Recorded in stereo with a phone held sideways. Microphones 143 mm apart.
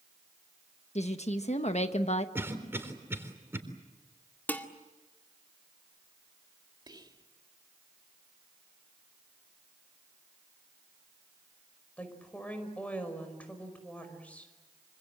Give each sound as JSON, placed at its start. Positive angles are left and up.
{"t": 0.9, "sound": "a woman speaking", "side_deg": 50, "distance_m": 1.2}
{"t": 2.4, "sound": "a cough", "side_deg": -15, "distance_m": 3.5}
{"t": 4.5, "sound": "dishes clattering", "side_deg": 15, "distance_m": 2.0}
{"t": 6.9, "sound": "whispering", "side_deg": -30, "distance_m": 2.5}
{"t": 12.0, "sound": "a woman speaking", "side_deg": 10, "distance_m": 5.0}